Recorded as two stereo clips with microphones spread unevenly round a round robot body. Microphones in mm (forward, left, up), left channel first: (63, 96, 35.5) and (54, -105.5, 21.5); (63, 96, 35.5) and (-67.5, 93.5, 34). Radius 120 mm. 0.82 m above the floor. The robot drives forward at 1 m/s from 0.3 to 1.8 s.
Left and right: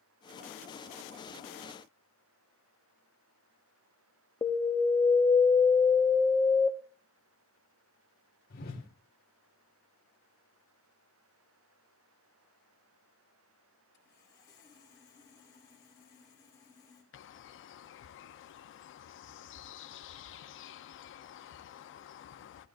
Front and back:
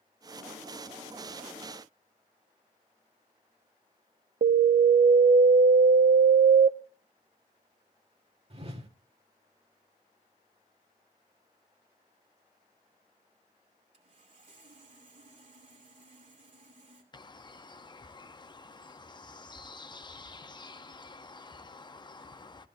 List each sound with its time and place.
4.4 s an alarm: 170° left, 0.8 m
8.5 s a whoosh: 140° left, 1.7 m
13.9 s sawing: 165° left, 2.5 m
17.1 s a bird: 60° left, 0.7 m